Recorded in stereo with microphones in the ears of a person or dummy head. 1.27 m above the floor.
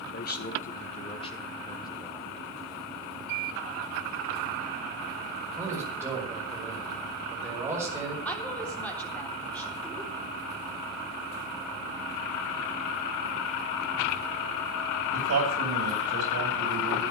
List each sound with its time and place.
0.1 s a man speaking: 55° left (ahead or behind), 1.4 m; by 2.4 s 20° left (ahead or behind), 3 m
5.6 s a man speaking: 10° right (ahead or behind), 5.5 m
8.2 s a woman speaking: 10° left (ahead or behind), 3.5 m
15.1 s a man speaking: 70° right (ahead or behind), 7.5 m